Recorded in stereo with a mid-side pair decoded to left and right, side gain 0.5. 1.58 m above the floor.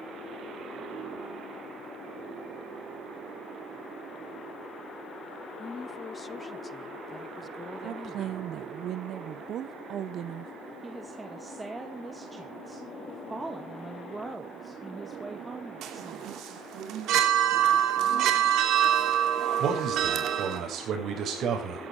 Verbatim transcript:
Only for a certainty that it was girl that I planned that when they were both old enough. He has had a sad mischance, fallen among the roads in his way home. What is there for us when we discover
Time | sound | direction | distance
5.6 | a woman speaking | 35° left | 1.0 m
7.8 | a woman speaking | 55° right | 0.9 m
10.8 | a woman speaking | 10° right | 2.5 m
15.8 | a chime | 70° right | 2.5 m
19.6 | a man speaking | 55° right | 7 m